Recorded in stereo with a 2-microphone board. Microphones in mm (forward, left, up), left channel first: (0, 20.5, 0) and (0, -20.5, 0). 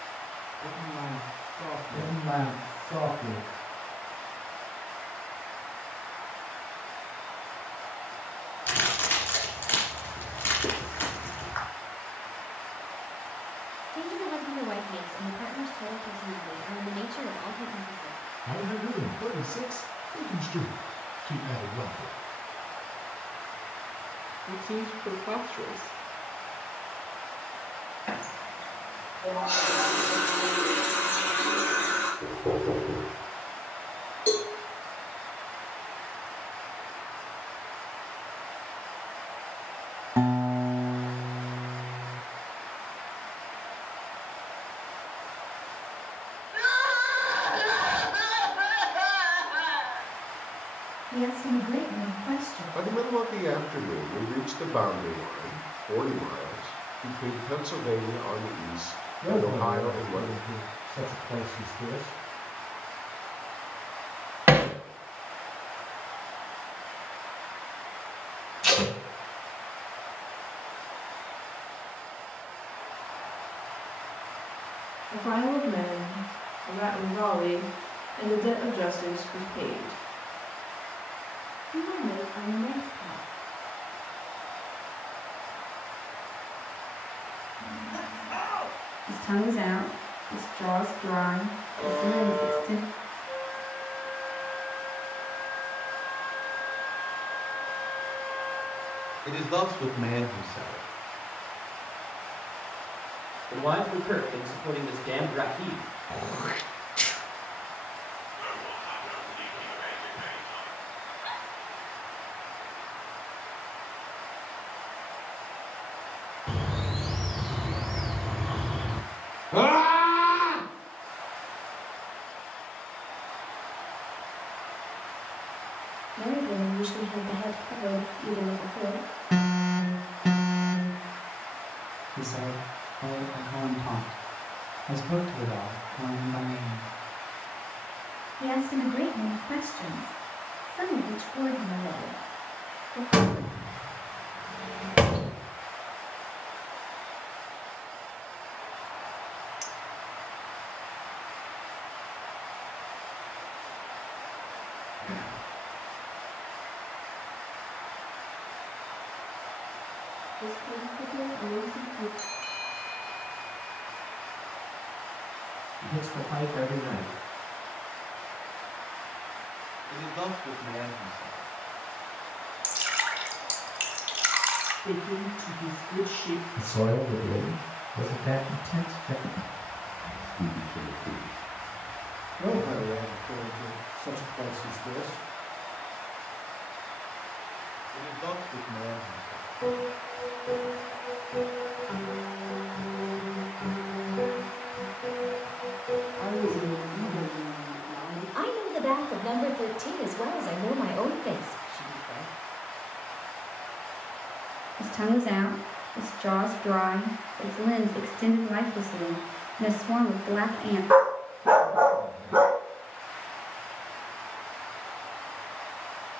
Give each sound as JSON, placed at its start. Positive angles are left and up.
{"t": 0.6, "sound": "a man speaking", "side_deg": 20, "distance_m": 4.0}
{"t": 1.9, "sound": "a man speaking", "side_deg": 50, "distance_m": 5.0}
{"t": 8.7, "sound": "a crack", "side_deg": 50, "distance_m": 2.0}
{"t": 13.9, "sound": "a woman speaking", "side_deg": 10, "distance_m": 0.9}
{"t": 18.5, "sound": "a man speaking", "side_deg": 25, "distance_m": 1.5}
{"t": 24.5, "sound": "a woman speaking", "side_deg": -40, "distance_m": 1.0}
{"t": 28.1, "sound": "a running tap", "side_deg": 50, "distance_m": 4.5}
{"t": 32.2, "sound": "knocking", "side_deg": 60, "distance_m": 4.0}
{"t": 34.3, "sound": "a cowbell", "side_deg": 40, "distance_m": 3.5}
{"t": 40.2, "sound": "a guitar", "side_deg": -80, "distance_m": 0.5}
{"t": 46.5, "sound": "crying", "side_deg": -40, "distance_m": 1.5}
{"t": 51.1, "sound": "a woman speaking", "side_deg": 25, "distance_m": 2.5}
{"t": 52.8, "sound": "a man speaking", "side_deg": -20, "distance_m": 1.1}
{"t": 59.2, "sound": "a man speaking", "side_deg": -55, "distance_m": 1.8}
{"t": 64.5, "sound": "hammering", "side_deg": -65, "distance_m": 0.7}
{"t": 68.6, "sound": "tape being pulled", "side_deg": 5, "distance_m": 2.5}
{"t": 75.1, "sound": "a woman speaking", "side_deg": 40, "distance_m": 4.5}
{"t": 81.7, "sound": "a woman speaking", "side_deg": 65, "distance_m": 4.5}
{"t": 87.6, "sound": "laughter", "side_deg": 60, "distance_m": 3.0}
{"t": 89.1, "sound": "a woman speaking", "side_deg": 50, "distance_m": 3.0}
{"t": 91.8, "sound": "a buzzer", "side_deg": -15, "distance_m": 2.5}
{"t": 93.3, "sound": "a flute", "side_deg": 35, "distance_m": 0.7}
{"t": 99.2, "sound": "a man speaking", "side_deg": 15, "distance_m": 1.4}
{"t": 103.5, "sound": "a man speaking", "side_deg": -25, "distance_m": 1.4}
{"t": 106.1, "sound": "throat clearing", "side_deg": 25, "distance_m": 0.7}
{"t": 108.4, "sound": "whispering", "side_deg": 65, "distance_m": 4.5}
{"t": 111.1, "sound": "a giggle", "side_deg": 50, "distance_m": 3.0}
{"t": 116.5, "sound": "a bird", "side_deg": 0, "distance_m": 0.5}
{"t": 119.5, "sound": "a scream", "side_deg": 50, "distance_m": 3.0}
{"t": 126.2, "sound": "a woman speaking", "side_deg": -25, "distance_m": 1.2}
{"t": 129.3, "sound": "an alarm", "side_deg": -5, "distance_m": 1.6}
{"t": 132.2, "sound": "a man speaking", "side_deg": 0, "distance_m": 2.0}
{"t": 138.4, "sound": "a woman speaking", "side_deg": 40, "distance_m": 1.3}
{"t": 143.1, "sound": "a door slam", "side_deg": -30, "distance_m": 1.2}
{"t": 149.6, "sound": "a clink", "side_deg": -10, "distance_m": 1.1}
{"t": 155.0, "sound": "whispering", "side_deg": 60, "distance_m": 3.5}
{"t": 160.4, "sound": "a woman speaking", "side_deg": 70, "distance_m": 4.0}
{"t": 162.2, "sound": "a bell", "side_deg": 20, "distance_m": 1.7}
{"t": 165.8, "sound": "a man speaking", "side_deg": -45, "distance_m": 2.0}
{"t": 169.9, "sound": "a man speaking", "side_deg": -25, "distance_m": 1.1}
{"t": 172.6, "sound": "dripping", "side_deg": -50, "distance_m": 1.6}
{"t": 174.8, "sound": "a woman speaking", "side_deg": 35, "distance_m": 2.0}
{"t": 176.6, "sound": "a man speaking", "side_deg": 60, "distance_m": 4.5}
{"t": 179.2, "sound": "a squeak", "side_deg": 75, "distance_m": 3.0}
{"t": 182.4, "sound": "a man speaking", "side_deg": -50, "distance_m": 1.6}
{"t": 187.9, "sound": "a man speaking", "side_deg": 20, "distance_m": 0.9}
{"t": 189.6, "sound": "a piano", "side_deg": 15, "distance_m": 3.0}
{"t": 196.2, "sound": "a woman speaking", "side_deg": 40, "distance_m": 3.0}
{"t": 198.3, "sound": "a woman speaking", "side_deg": -10, "distance_m": 1.4}
{"t": 204.8, "sound": "a woman speaking", "side_deg": -25, "distance_m": 1.5}
{"t": 210.9, "sound": "a dog barking", "side_deg": -45, "distance_m": 0.9}